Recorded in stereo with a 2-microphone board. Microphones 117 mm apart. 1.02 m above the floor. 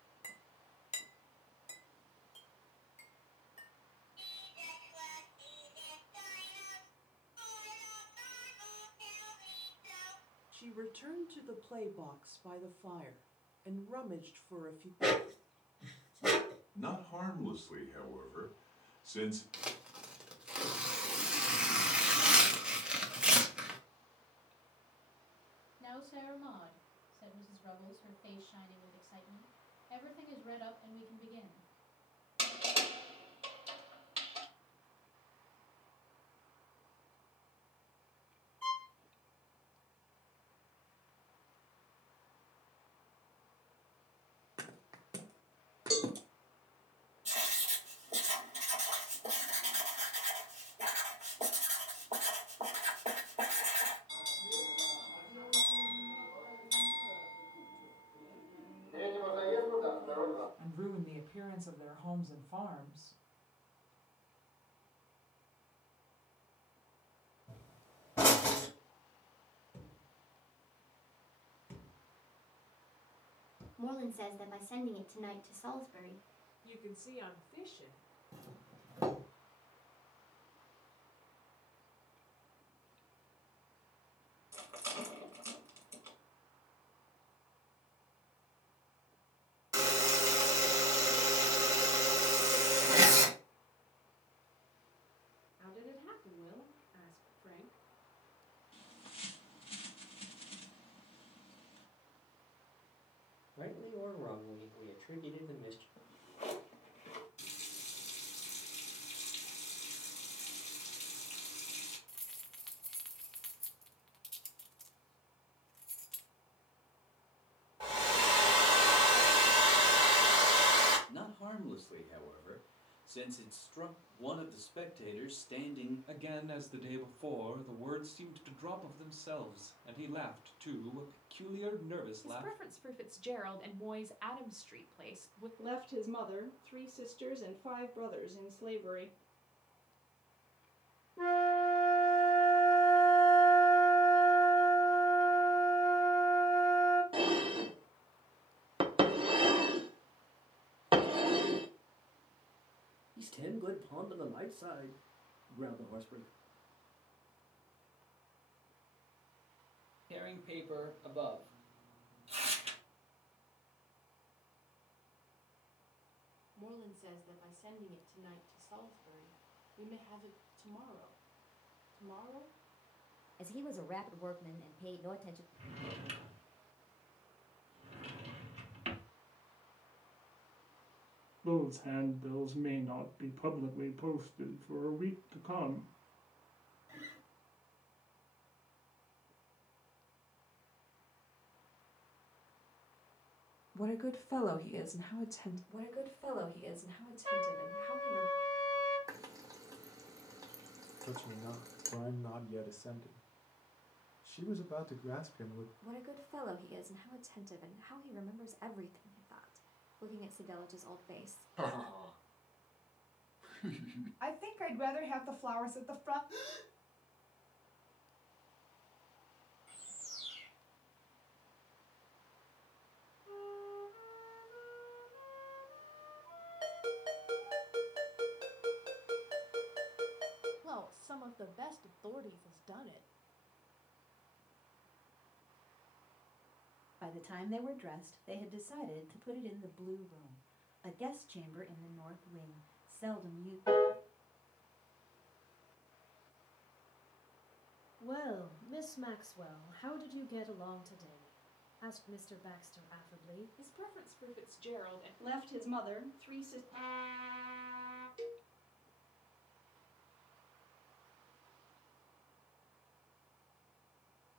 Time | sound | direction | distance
0.2 | a clink | 70° left (ahead or behind) | 0.7 m
4.2 | singing | 45° right (ahead or behind) | 1.3 m
10.5 | a woman speaking | 15° right (ahead or behind) | 0.8 m
15.0 | a dog barking | 5° right (ahead or behind) | 1.2 m
16.8 | a man speaking | 20° left (ahead or behind) | 1.6 m
19.5 | tearing paper | 10° right (ahead or behind) | 0.7 m
25.8 | a woman speaking | 25° left (ahead or behind) | 1.7 m
32.4 | crushing | 55° right (ahead or behind) | 1.7 m
38.6 | a violin | 15° left (ahead or behind) | 1.9 m
44.6 | a thud | 35° right (ahead or behind) | 0.8 m
45.9 | a cowbell | centre (ahead or behind) | 1.6 m
47.2 | writing | 75° right (ahead or behind) | 1.1 m
54.1 | a bell | 45° right (ahead or behind) | 1.4 m
60.6 | a woman speaking | 50° right (ahead or behind) | 2.0 m
67.5 | a pop | 15° left (ahead or behind) | 1.9 m
69.7 | a thud | 20° left (ahead or behind) | 1.1 m
73.8 | a woman speaking | 15° left (ahead or behind) | 1.6 m
76.6 | a woman speaking | 35° left (ahead or behind) | 1.4 m
78.3 | a doorbell | 30° right (ahead or behind) | 0.6 m
84.5 | a rattle | 25° right (ahead or behind) | 1.7 m
89.7 | a buzzer | 30° right (ahead or behind) | 1.2 m
95.6 | a woman speaking | 20° left (ahead or behind) | 1.5 m
98.7 | a bird | 50° left (ahead or behind) | 0.8 m
103.6 | a man speaking | 45° left (ahead or behind) | 1.3 m
106.0 | a drawer | 75° left (ahead or behind) | 0.9 m
107.4 | a running tap | 75° left (ahead or behind) | 1.2 m
112.1 | keys jangling | 5° left (ahead or behind) | 0.6 m
117.8 | a hair dryer | 45° right (ahead or behind) | 1.8 m
121.1 | a man speaking | 55° left (ahead or behind) | 1.1 m
126.1 | a man speaking | 55° right (ahead or behind) | 1.1 m
132.2 | a woman speaking | 5° right (ahead or behind) | 0.9 m
135.6 | a woman speaking | 45° right (ahead or behind) | 1.0 m
141.2 | a flute | 5° left (ahead or behind) | 1.0 m
147.1 | dishes clattering | 45° right (ahead or behind) | 0.5 m
153.2 | a man speaking | 45° right (ahead or behind) | 0.9 m
160.1 | tearing paper | 60° right (ahead or behind) | 0.8 m
166.6 | a woman speaking | 60° right (ahead or behind) | 1.2 m
173.4 | a woman speaking | 10° left (ahead or behind) | 0.6 m
175.5 | a drawer | 60° right (ahead or behind) | 1.1 m
181.4 | a woman speaking | 65° right (ahead or behind) | 1.6 m
186.9 | a guitar | 25° right (ahead or behind) | 1.0 m
193.8 | a woman speaking | 25° left (ahead or behind) | 0.8 m
195.7 | a woman speaking | 20° left (ahead or behind) | 1.9 m
197.2 | a trumpet | 60° right (ahead or behind) | 1.3 m
199.1 | a running tap | 30° right (ahead or behind) | 0.5 m
201.1 | a man speaking | 20° left (ahead or behind) | 0.8 m
205.8 | a woman speaking | 25° right (ahead or behind) | 0.7 m
211.6 | laughter | 5° right (ahead or behind) | 0.8 m
214.2 | a woman speaking | 15° right (ahead or behind) | 1.6 m
216.3 | a gasp | 50° left (ahead or behind) | 1.4 m
219.7 | a bird | 5° left (ahead or behind) | 1.7 m
223.2 | a flute | 60° left (ahead or behind) | 1.6 m
226.6 | a ringtone | 40° right (ahead or behind) | 1.2 m
230.6 | a woman speaking | 35° right (ahead or behind) | 0.6 m
237.0 | a woman speaking | 15° right (ahead or behind) | 1.0 m
243.7 | a piano | 30° left (ahead or behind) | 1.4 m
248.0 | a woman speaking | 35° left (ahead or behind) | 0.9 m
253.6 | a woman speaking | 50° left (ahead or behind) | 1.2 m
255.2 | a woman speaking | 45° right (ahead or behind) | 1.6 m
256.7 | a trumpet | 55° right (ahead or behind) | 2 m
258.2 | a cowbell | 45° right (ahead or behind) | 1.0 m